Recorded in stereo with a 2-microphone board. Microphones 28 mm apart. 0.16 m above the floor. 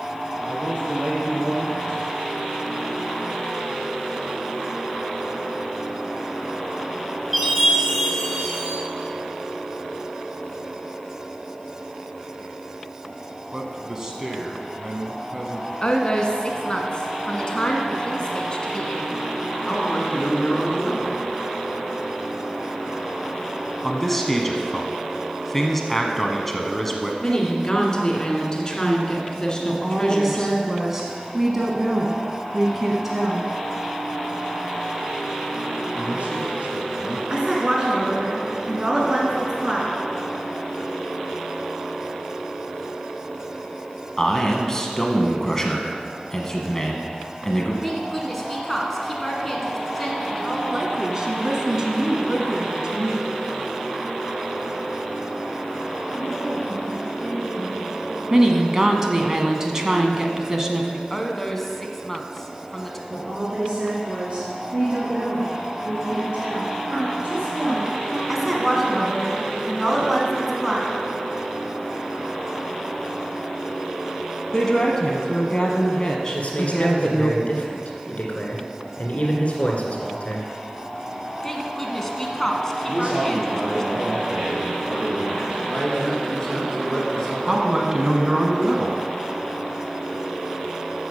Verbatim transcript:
Left the stair and hasn't... Oh, those six months, from the time of the king's speech to the end. How am I to know your own will? On this stage of thought, things act on each other as well. Many had gone to the island to try and get possession of the treasures. All they said was, we don't know, we can't tell. I sat watching over her, and all at once it's black. I am Stone Crusher, answered the man, and the group. Thank goodness we cops keep our panties presented in all likely she listened to you, listened to me. Many had gone to the island to try and get possession of her. Oh, those six months from the time. All they said was, we don't know, we can't tell. Ah, just one. I sat watching over her, and all at once it's black. They dragged him through a gap in the hedge. This makes him very different, he declared, and even his voice was altered. Thank goodness we cops keep our hands. How am I to know your own will?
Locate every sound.
0.4 s a man speaking: 40° right (ahead or behind), 4 m
7.3 s a chime: 10° right (ahead or behind), 4 m
13.5 s a man speaking: 20° right (ahead or behind), 1.4 m
15.8 s a woman speaking: 35° left (ahead or behind), 1.4 m
19.6 s a man speaking: 30° left (ahead or behind), 2.5 m
23.8 s a man speaking: 10° left (ahead or behind), 1.0 m
27.2 s a woman speaking: 25° left (ahead or behind), 1.9 m
29.6 s a woman speaking: 15° right (ahead or behind), 1.2 m
36.0 s a man speaking: 55° right (ahead or behind), 2 m
37.3 s a woman speaking: 25° right (ahead or behind), 1.6 m
44.2 s a man speaking: 20° left (ahead or behind), 1.3 m
47.8 s a woman speaking: 5° left (ahead or behind), 2 m
50.7 s a woman speaking: 25° right (ahead or behind), 1.3 m
56.1 s a woman speaking: 60° right (ahead or behind), 3 m
58.3 s a woman speaking: 20° right (ahead or behind), 1.0 m
61.1 s a woman speaking: 10° left (ahead or behind), 1.0 m
63.1 s a woman speaking: 40° right (ahead or behind), 3 m
66.9 s a woman speaking: 30° right (ahead or behind), 3 m
68.3 s a woman speaking: 5° right (ahead or behind), 1.7 m
74.5 s a woman speaking: 15° left (ahead or behind), 1.1 m
76.3 s a man speaking: 50° left (ahead or behind), 1.8 m
81.4 s a woman speaking: 10° left (ahead or behind), 1.3 m
82.9 s a man speaking: 40° right (ahead or behind), 3 m
85.6 s a man speaking: 10° left (ahead or behind), 3 m
87.5 s a man speaking: 20° right (ahead or behind), 1.0 m